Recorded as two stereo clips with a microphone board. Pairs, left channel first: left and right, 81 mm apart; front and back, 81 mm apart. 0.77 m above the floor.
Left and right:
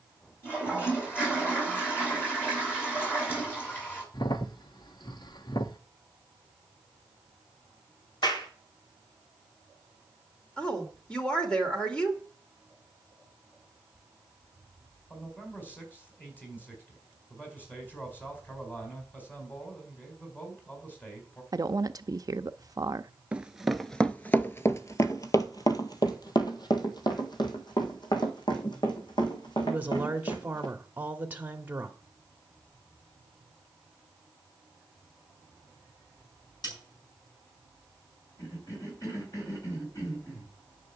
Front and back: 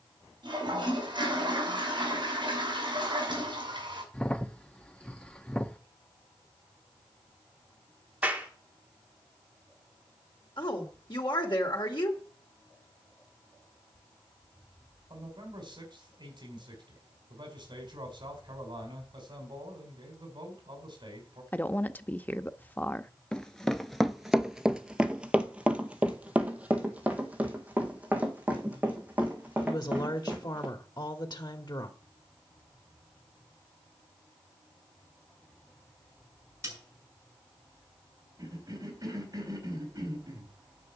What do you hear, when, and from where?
0.4 s a toilet flushing: 155° left, 6 m
4.1 s a crack: 75° left, 0.8 m
8.2 s a clap: 110° left, 2.0 m
10.6 s a woman speaking: 15° left, 3 m
15.1 s a man speaking: 155° left, 4.5 m
21.5 s a woman speaking: 65° right, 0.7 m
23.3 s running footsteps: 55° right, 0.7 m; by 30.6 s 110° left, 3.5 m
29.6 s a woman speaking: 25° right, 1.7 m
36.6 s a snare drum: 120° left, 7 m
38.4 s a cough: 135° left, 5.5 m